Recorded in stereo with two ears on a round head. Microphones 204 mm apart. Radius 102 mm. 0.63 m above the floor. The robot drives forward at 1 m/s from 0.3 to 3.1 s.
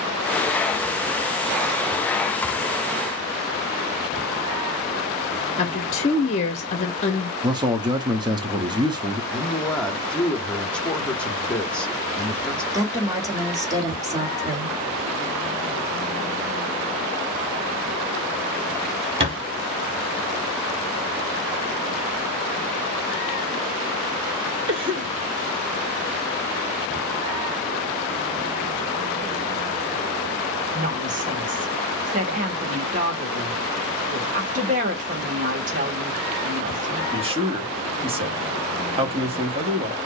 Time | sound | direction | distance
5.6 | a woman speaking | 30° left (ahead or behind) | 0.9 m
7.4 | a man speaking | 20° right (ahead or behind) | 0.8 m
9.3 | a man speaking | 5° left (ahead or behind) | 1.4 m
12.7 | a woman speaking | 15° right (ahead or behind) | 2.5 m
19.2 | a thud | 25° right (ahead or behind) | 2.5 m
24.7 | a cough | 25° right (ahead or behind) | 2.5 m
30.7 | a woman speaking | 35° right (ahead or behind) | 1.7 m
37.1 | a man speaking | 25° right (ahead or behind) | 1.4 m